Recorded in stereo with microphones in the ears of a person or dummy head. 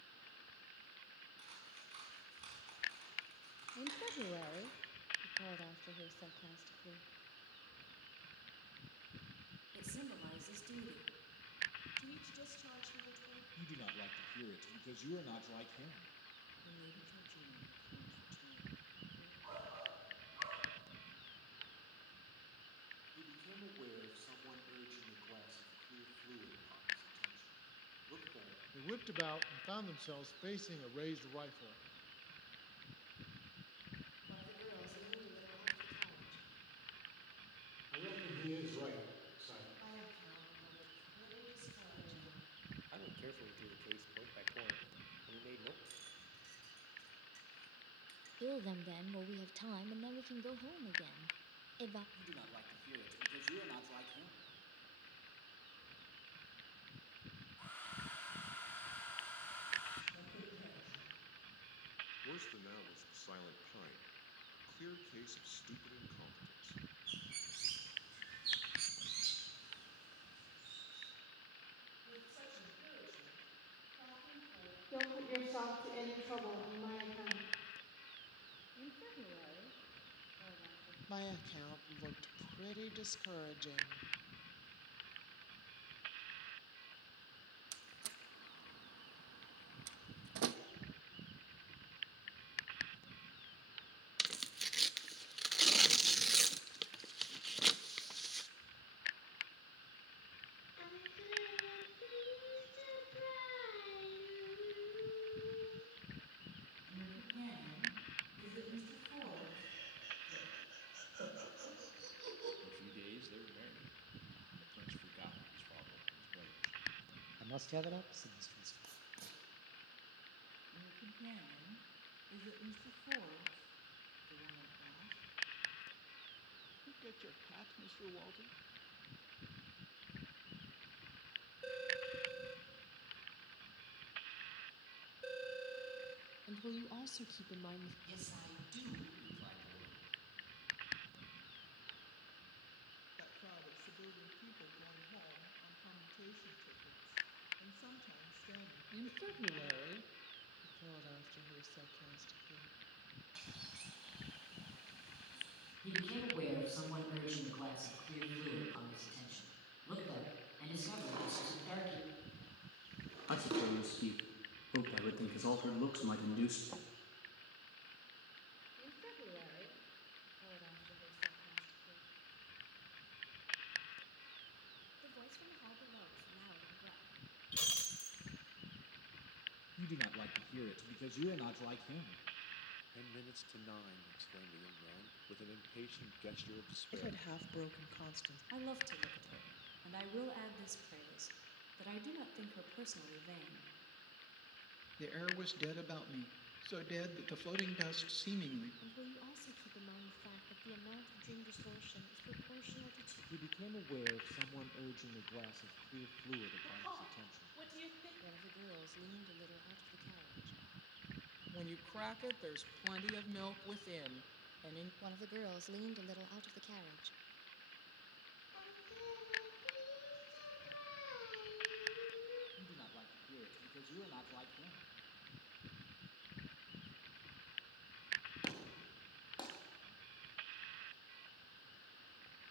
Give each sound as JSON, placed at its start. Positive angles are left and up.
{"t": 1.4, "sound": "scissors", "side_deg": -35, "distance_m": 3.5}
{"t": 3.8, "sound": "a woman speaking", "side_deg": 15, "distance_m": 1.0}
{"t": 9.7, "sound": "a woman speaking", "side_deg": -60, "distance_m": 3.0}
{"t": 12.0, "sound": "a woman speaking", "side_deg": 70, "distance_m": 3.0}
{"t": 13.6, "sound": "a man speaking", "side_deg": 40, "distance_m": 1.1}
{"t": 16.6, "sound": "a woman speaking", "side_deg": 80, "distance_m": 2.5}
{"t": 19.4, "sound": "a shout", "side_deg": -25, "distance_m": 9.0}
{"t": 23.1, "sound": "a man speaking", "side_deg": -25, "distance_m": 2.5}
{"t": 28.7, "sound": "a man speaking", "side_deg": 5, "distance_m": 0.6}
{"t": 34.3, "sound": "a woman speaking", "side_deg": 75, "distance_m": 5.0}
{"t": 37.9, "sound": "a man speaking", "side_deg": -10, "distance_m": 5.5}
{"t": 39.8, "sound": "a woman speaking", "side_deg": -60, "distance_m": 8.0}
{"t": 42.9, "sound": "a man speaking", "side_deg": -45, "distance_m": 1.5}
{"t": 45.9, "sound": "a clink", "side_deg": -75, "distance_m": 4.0}
{"t": 48.4, "sound": "a woman speaking", "side_deg": -30, "distance_m": 0.6}
{"t": 52.1, "sound": "a man speaking", "side_deg": -45, "distance_m": 2.5}
{"t": 57.6, "sound": "a hair dryer", "side_deg": 10, "distance_m": 1.3}
{"t": 60.1, "sound": "a crack", "side_deg": 55, "distance_m": 6.5}
{"t": 62.2, "sound": "a man speaking", "side_deg": 60, "distance_m": 1.0}
{"t": 67.1, "sound": "a bird", "side_deg": -55, "distance_m": 6.5}
{"t": 72.0, "sound": "a woman speaking", "side_deg": -40, "distance_m": 6.5}
{"t": 74.9, "sound": "a woman speaking", "side_deg": 10, "distance_m": 4.0}
{"t": 78.8, "sound": "a woman speaking", "side_deg": 10, "distance_m": 2.5}
{"t": 81.1, "sound": "a woman speaking", "side_deg": 25, "distance_m": 0.8}
{"t": 87.7, "sound": "a door slam", "side_deg": -75, "distance_m": 1.0}
{"t": 94.2, "sound": "tearing paper", "side_deg": 0, "distance_m": 0.6}
{"t": 100.8, "sound": "singing", "side_deg": 55, "distance_m": 0.6}
{"t": 106.9, "sound": "a woman speaking", "side_deg": -65, "distance_m": 7.0}
{"t": 109.4, "sound": "laughter", "side_deg": -60, "distance_m": 4.5}
{"t": 112.6, "sound": "a man speaking", "side_deg": -40, "distance_m": 1.7}
{"t": 117.4, "sound": "a man speaking", "side_deg": -45, "distance_m": 0.6}
{"t": 118.8, "sound": "writing", "side_deg": -45, "distance_m": 2.5}
{"t": 120.7, "sound": "a woman speaking", "side_deg": -55, "distance_m": 1.6}
{"t": 126.9, "sound": "a man speaking", "side_deg": -5, "distance_m": 0.6}
{"t": 131.6, "sound": "a phone ringing", "side_deg": -5, "distance_m": 1.0}
{"t": 136.5, "sound": "a woman speaking", "side_deg": 20, "distance_m": 1.0}
{"t": 138.1, "sound": "a man speaking", "side_deg": -60, "distance_m": 7.5}
{"t": 143.2, "sound": "a woman speaking", "side_deg": 55, "distance_m": 1.6}
{"t": 148.9, "sound": "a woman speaking", "side_deg": -20, "distance_m": 1.4}
{"t": 153.3, "sound": "a bird", "side_deg": -5, "distance_m": 2.5}
{"t": 155.8, "sound": "a man speaking", "side_deg": 10, "distance_m": 9.5}
{"t": 161.0, "sound": "a drawer", "side_deg": -30, "distance_m": 7.5}
{"t": 163.3, "sound": "a man speaking", "side_deg": 70, "distance_m": 2.0}
{"t": 166.7, "sound": "knocking", "side_deg": 5, "distance_m": 1.5}
{"t": 168.8, "sound": "a woman speaking", "side_deg": -5, "distance_m": 4.5}
{"t": 175.0, "sound": "a woman speaking", "side_deg": -70, "distance_m": 1.3}
{"t": 177.5, "sound": "breaking glass", "side_deg": 5, "distance_m": 2.0}
{"t": 179.8, "sound": "a man speaking", "side_deg": 55, "distance_m": 0.9}
{"t": 182.9, "sound": "a man speaking", "side_deg": 40, "distance_m": 0.5}
{"t": 186.9, "sound": "a woman speaking", "side_deg": 45, "distance_m": 0.8}
{"t": 188.5, "sound": "a woman speaking", "side_deg": -50, "distance_m": 2.0}
{"t": 195.0, "sound": "a man speaking", "side_deg": 5, "distance_m": 1.6}
{"t": 198.8, "sound": "a woman speaking", "side_deg": 40, "distance_m": 1.6}
{"t": 203.3, "sound": "a man speaking", "side_deg": 20, "distance_m": 0.7}
{"t": 206.6, "sound": "a woman speaking", "side_deg": 5, "distance_m": 4.0}
{"t": 208.2, "sound": "a woman speaking", "side_deg": -40, "distance_m": 1.0}
{"t": 211.5, "sound": "a woman speaking", "side_deg": -5, "distance_m": 0.8}
{"t": 215.0, "sound": "a woman speaking", "side_deg": -45, "distance_m": 0.5}
{"t": 218.5, "sound": "singing", "side_deg": 80, "distance_m": 1.3}
{"t": 222.6, "sound": "a man speaking", "side_deg": 20, "distance_m": 1.4}
{"t": 228.4, "sound": "an explosion", "side_deg": 20, "distance_m": 2.5}